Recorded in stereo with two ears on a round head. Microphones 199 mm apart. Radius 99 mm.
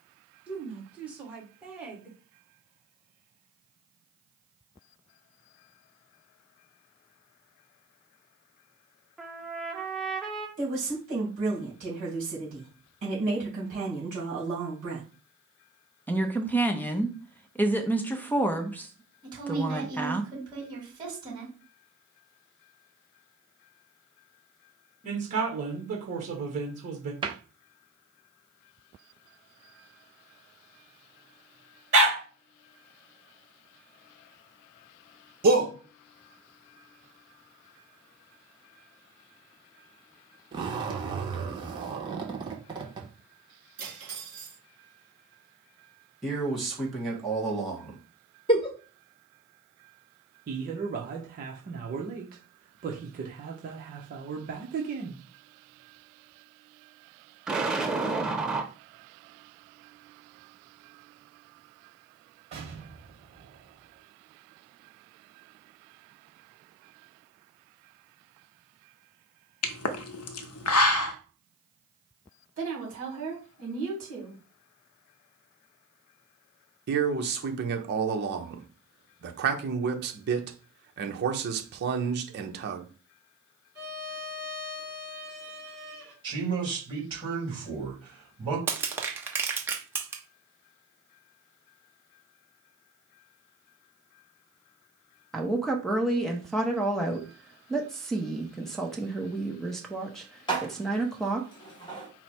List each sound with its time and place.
0.5 s a woman speaking: 5° right (ahead or behind), 1.4 m
9.2 s a trumpet: 5° left (ahead or behind), 0.6 m
10.6 s a woman speaking: 35° right (ahead or behind), 3 m
16.1 s a woman speaking: 5° left (ahead or behind), 0.6 m
19.2 s a woman speaking: 20° right (ahead or behind), 3 m
25.0 s a man speaking: 35° right (ahead or behind), 1.4 m
27.2 s a cupboard door: 20° right (ahead or behind), 0.5 m
31.9 s a dog barking: 35° right (ahead or behind), 2 m
35.4 s a shout: 45° right (ahead or behind), 1.4 m
40.5 s a zipper: 20° right (ahead or behind), 0.8 m
43.8 s cutlery clinking: 40° right (ahead or behind), 3 m
46.2 s a man speaking: centre (ahead or behind), 1.6 m
48.5 s a giggle: 25° left (ahead or behind), 0.6 m
50.5 s a man speaking: 40° right (ahead or behind), 0.7 m
57.5 s an explosion: centre (ahead or behind), 0.8 m
62.5 s an explosion: 30° right (ahead or behind), 1.9 m
69.6 s a pop: 70° left (ahead or behind), 0.5 m
72.6 s a woman speaking: 35° right (ahead or behind), 3 m
76.9 s a man speaking: 50° right (ahead or behind), 0.8 m
83.8 s a violin: 15° right (ahead or behind), 2.5 m
86.2 s a man speaking: 25° right (ahead or behind), 3.5 m
88.7 s crushing: 10° right (ahead or behind), 0.7 m
95.3 s a woman speaking: centre (ahead or behind), 0.8 m
100.5 s dishes clattering: 20° left (ahead or behind), 0.8 m